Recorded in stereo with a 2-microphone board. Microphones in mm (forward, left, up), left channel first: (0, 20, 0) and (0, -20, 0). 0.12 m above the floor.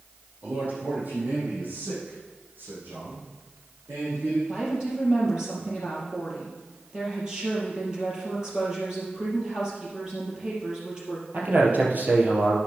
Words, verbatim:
A large part of humanity is sick, said John, and it... If I were to remember something about hoarding, there had surely been dreadful exposures of prudent housekeepers in the papers which were... I cannot attempt to say how our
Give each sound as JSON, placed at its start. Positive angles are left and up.
{"t": 0.4, "sound": "a man speaking", "side_deg": -40, "distance_m": 5.5}
{"t": 4.5, "sound": "a woman speaking", "side_deg": -20, "distance_m": 3.5}
{"t": 11.3, "sound": "a man speaking", "side_deg": -45, "distance_m": 3.0}